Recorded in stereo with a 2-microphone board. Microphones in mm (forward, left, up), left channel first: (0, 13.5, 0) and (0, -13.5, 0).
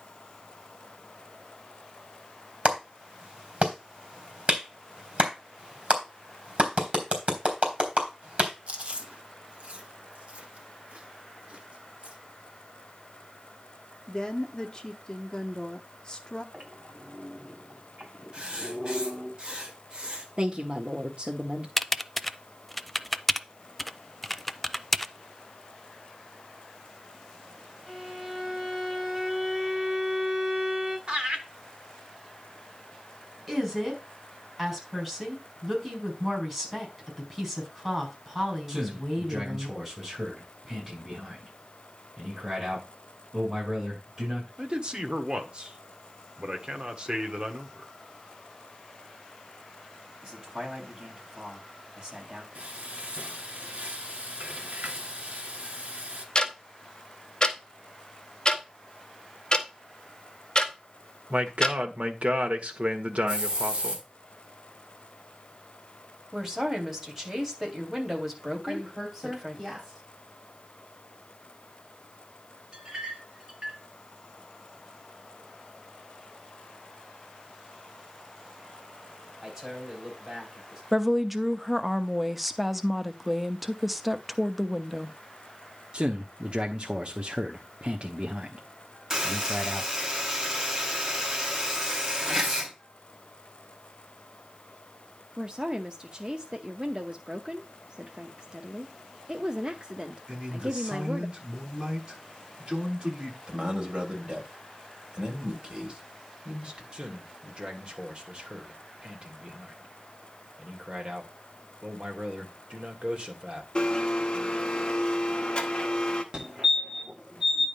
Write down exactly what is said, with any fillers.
Then the chieftain Gundor struck. Thank you, my lord, said the man. Is it? Asked Percy, looking with more respect at the piece of cloth Polly was Soon, waving. The dragon's horse was heard, panting behind, and he cried out, "Oh, my brother, do not..." I did see her once, but I cannot say that I know her. As the twilight began to fall, I sat down. "My God, my God," exclaimed the dying apostle. "We're sorry, Mister Chase, that your window was broken." "Are you hurt, sir?" Frank. "Yes." I turned and looked back at this. Beverly drew her arm away spasmodically and took a step toward the window. Soon the dragon's horse was heard, panting behind, and he cried out, "We're sorry, Mister Chase, that your window was broken," said Frank steadily. "It was an accident. And in I the give you my word." Moonlight, John to lead. The man is rather deaf, and in any case, he must. Soon the dragon's horse was heard, panting behind, and he cried out, "Oh, my brother, do not go so fast."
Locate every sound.
2.6 s a clap: 55° right (ahead or behind), 3.5 m
8.7 s chewing: 55° right (ahead or behind), 1.6 m
14.1 s a woman speaking: 30° left (ahead or behind), 1.1 m
16.5 s a squeak: 50° right (ahead or behind), 3 m
18.3 s writing: 40° right (ahead or behind), 1.9 m
20.4 s a woman speaking: 45° right (ahead or behind), 1.2 m
21.8 s typing on a keyboard: 5° left (ahead or behind), 0.5 m
27.9 s a violin: 15° right (ahead or behind), 4.5 m
31.1 s laughter: 45° right (ahead or behind), 4 m
33.5 s a woman speaking: 10° right (ahead or behind), 4 m
38.7 s a man speaking: 25° right (ahead or behind), 6 m
44.6 s a man speaking: 40° right (ahead or behind), 1.5 m
50.2 s a man speaking: 35° right (ahead or behind), 5 m
52.5 s frying: 70° right (ahead or behind), 2 m
56.4 s ticking: 30° left (ahead or behind), 1.3 m
61.3 s a man speaking: 60° right (ahead or behind), 1.5 m
63.3 s a hiss: 35° right (ahead or behind), 2.5 m
66.3 s a woman speaking: 20° right (ahead or behind), 3 m
68.7 s a woman speaking: 20° right (ahead or behind), 3.5 m
72.7 s a clink: 35° right (ahead or behind), 3.5 m
79.4 s a man speaking: 20° right (ahead or behind), 4 m
80.9 s a woman speaking: 5° right (ahead or behind), 0.7 m
85.9 s a man speaking: 45° right (ahead or behind), 1.0 m
89.1 s a buzzer: 25° right (ahead or behind), 3.5 m
95.4 s a woman speaking: 35° right (ahead or behind), 0.8 m
100.3 s a man speaking: 35° right (ahead or behind), 5.5 m
103.5 s a man speaking: 40° right (ahead or behind), 3.5 m
106.9 s a man speaking: 45° right (ahead or behind), 2.5 m
113.8 s a blender: 35° left (ahead or behind), 1.3 m
116.3 s a fire alarm: 35° right (ahead or behind), 3.5 m